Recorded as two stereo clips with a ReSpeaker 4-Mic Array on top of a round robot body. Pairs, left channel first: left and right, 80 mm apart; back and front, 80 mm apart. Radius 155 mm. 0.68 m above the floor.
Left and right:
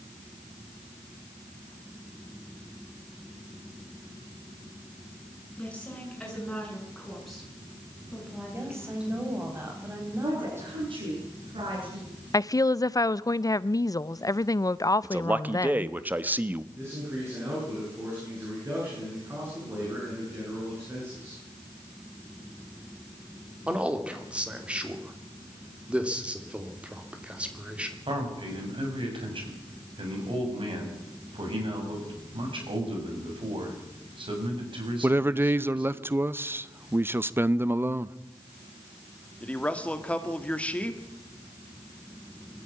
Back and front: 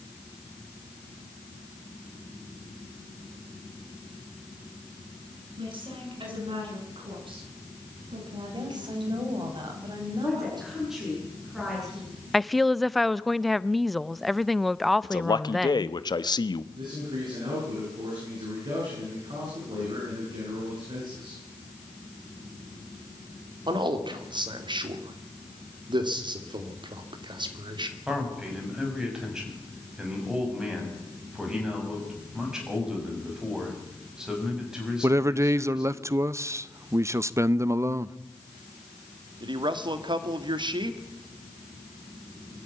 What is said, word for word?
They sang as a matter of course. Look, I guess I know all that, but I'm not. That's a country, cried he. I feel as if I was going to have measles. Everything looked awfully wrong then. It's a lucky day, which I see you. This increase in output, of course, means a reduction in the cost of labor and the general expenses. On all accounts, I am sure, this is a philanthropic aspiration. Farmer paid him every attention, and the old man, for he now looked much older than before, submitted to receive. Whatever days are left to us, we shall spend them alone. Did he rustle a couple of your sheep?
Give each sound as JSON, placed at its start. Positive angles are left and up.
{"t": 5.6, "sound": "a woman speaking", "azimuth_deg": 15, "distance_m": 9.0}
{"t": 8.5, "sound": "a woman speaking", "azimuth_deg": -30, "distance_m": 6.0}
{"t": 10.2, "sound": "a woman speaking", "azimuth_deg": -85, "distance_m": 8.0}
{"t": 12.3, "sound": "a woman speaking", "azimuth_deg": 90, "distance_m": 0.7}
{"t": 15.0, "sound": "a man speaking", "azimuth_deg": -155, "distance_m": 1.2}
{"t": 16.8, "sound": "a man speaking", "azimuth_deg": -30, "distance_m": 9.5}
{"t": 23.7, "sound": "a man speaking", "azimuth_deg": -15, "distance_m": 3.0}
{"t": 28.1, "sound": "a man speaking", "azimuth_deg": -80, "distance_m": 7.0}
{"t": 35.0, "sound": "a man speaking", "azimuth_deg": -35, "distance_m": 0.8}
{"t": 39.4, "sound": "a man speaking", "azimuth_deg": 15, "distance_m": 1.8}